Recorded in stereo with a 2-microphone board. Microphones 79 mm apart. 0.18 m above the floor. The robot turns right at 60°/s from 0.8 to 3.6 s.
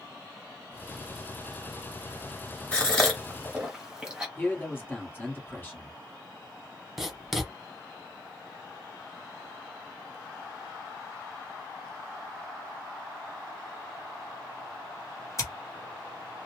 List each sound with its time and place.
2.7 s a gasp: 10° left (ahead or behind), 1.1 m; by 4.3 s 10° right (ahead or behind), 1.1 m
4.4 s a man speaking: 25° left (ahead or behind), 1.6 m
7.0 s writing: centre (ahead or behind), 1.0 m
15.4 s scissors: 40° left (ahead or behind), 1.3 m